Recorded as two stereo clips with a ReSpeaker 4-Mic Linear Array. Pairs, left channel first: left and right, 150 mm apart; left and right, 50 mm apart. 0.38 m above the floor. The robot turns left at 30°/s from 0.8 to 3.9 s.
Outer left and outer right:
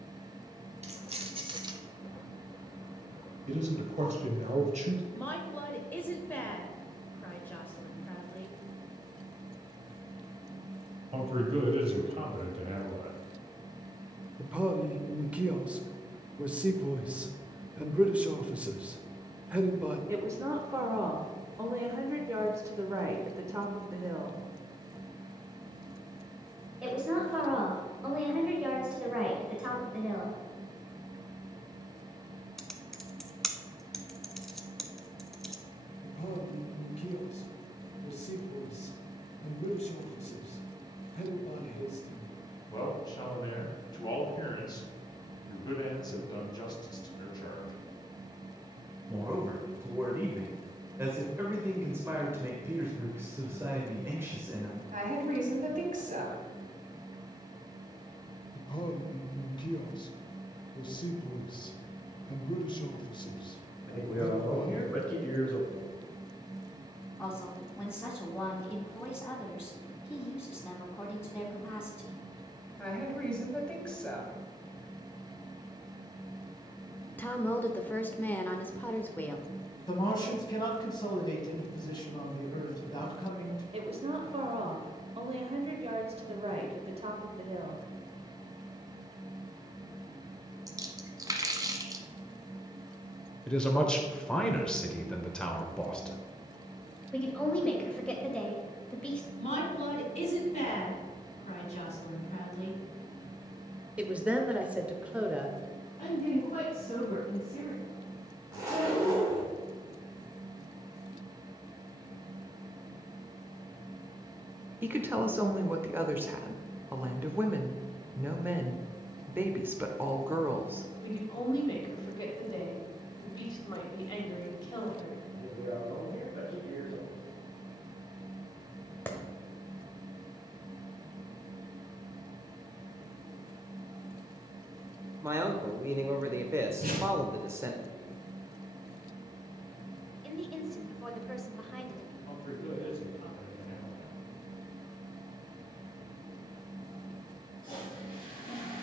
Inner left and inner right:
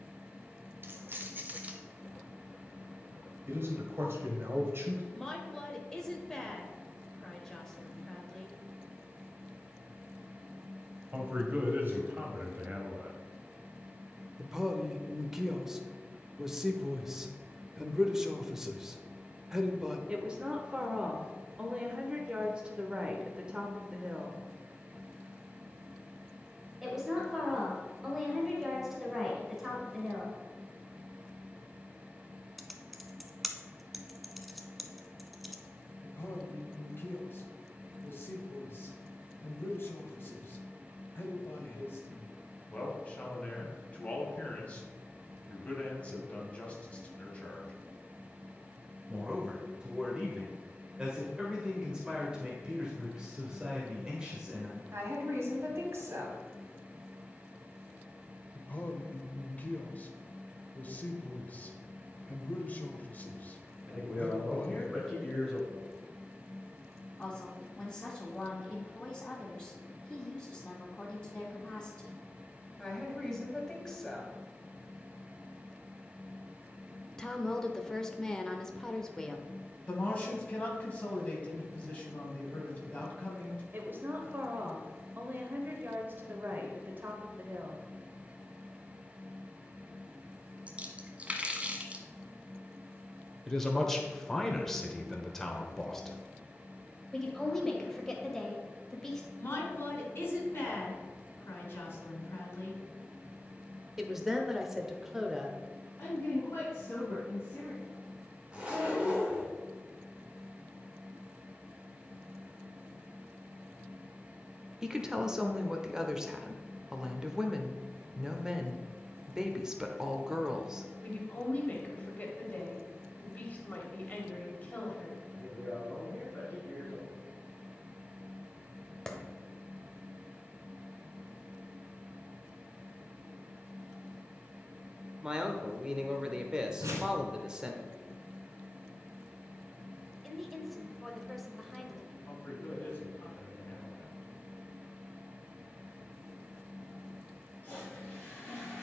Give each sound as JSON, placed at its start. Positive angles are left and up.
{"t": 0.8, "sound": "keys jangling", "side_deg": -50, "distance_m": 0.9}
{"t": 3.5, "sound": "a man speaking", "side_deg": -55, "distance_m": 1.7}
{"t": 5.1, "sound": "a woman speaking", "side_deg": 15, "distance_m": 1.5}
{"t": 11.1, "sound": "a man speaking", "side_deg": -40, "distance_m": 1.9}
{"t": 14.4, "sound": "a man speaking", "side_deg": -10, "distance_m": 1.0}
{"t": 20.1, "sound": "a woman speaking", "side_deg": -20, "distance_m": 0.9}
{"t": 26.8, "sound": "a woman speaking", "side_deg": -5, "distance_m": 1.9}
{"t": 32.6, "sound": "typing on a keyboard", "side_deg": 0, "distance_m": 0.8}
{"t": 36.0, "sound": "a man speaking", "side_deg": 50, "distance_m": 1.8}
{"t": 42.7, "sound": "a man speaking", "side_deg": 30, "distance_m": 2.0}
{"t": 49.1, "sound": "a man speaking", "side_deg": -15, "distance_m": 1.5}
{"t": 54.9, "sound": "a woman speaking", "side_deg": -60, "distance_m": 2.5}
{"t": 58.5, "sound": "a man speaking", "side_deg": 30, "distance_m": 1.1}
{"t": 63.9, "sound": "a man speaking", "side_deg": 10, "distance_m": 3.5}
{"t": 67.2, "sound": "a woman speaking", "side_deg": 15, "distance_m": 1.8}
{"t": 72.8, "sound": "a woman speaking", "side_deg": 5, "distance_m": 2.0}
{"t": 77.1, "sound": "a woman speaking", "side_deg": 10, "distance_m": 0.9}
{"t": 79.9, "sound": "a man speaking", "side_deg": 30, "distance_m": 2.5}
{"t": 83.7, "sound": "a woman speaking", "side_deg": -40, "distance_m": 1.1}
{"t": 90.7, "sound": "a splash", "side_deg": -25, "distance_m": 1.0}
{"t": 93.5, "sound": "a man speaking", "side_deg": 5, "distance_m": 1.3}
{"t": 97.1, "sound": "a woman speaking", "side_deg": 5, "distance_m": 1.9}
{"t": 99.4, "sound": "a woman speaking", "side_deg": 45, "distance_m": 3.5}
{"t": 104.0, "sound": "a woman speaking", "side_deg": -10, "distance_m": 0.9}
{"t": 106.0, "sound": "a woman speaking", "side_deg": 45, "distance_m": 3.0}
{"t": 108.5, "sound": "a zipper", "side_deg": -20, "distance_m": 3.0}
{"t": 114.8, "sound": "a woman speaking", "side_deg": -15, "distance_m": 0.8}
{"t": 121.0, "sound": "a woman speaking", "side_deg": 30, "distance_m": 1.9}
{"t": 125.3, "sound": "a man speaking", "side_deg": 45, "distance_m": 3.0}
{"t": 129.1, "sound": "a clap", "side_deg": 15, "distance_m": 1.2}
{"t": 135.2, "sound": "a man speaking", "side_deg": -20, "distance_m": 0.9}
{"t": 136.8, "sound": "a whoosh", "side_deg": -85, "distance_m": 1.6}
{"t": 140.2, "sound": "a woman speaking", "side_deg": 0, "distance_m": 1.3}
{"t": 142.3, "sound": "a man speaking", "side_deg": 40, "distance_m": 3.0}
{"t": 147.6, "sound": "a toilet flushing", "side_deg": 35, "distance_m": 4.0}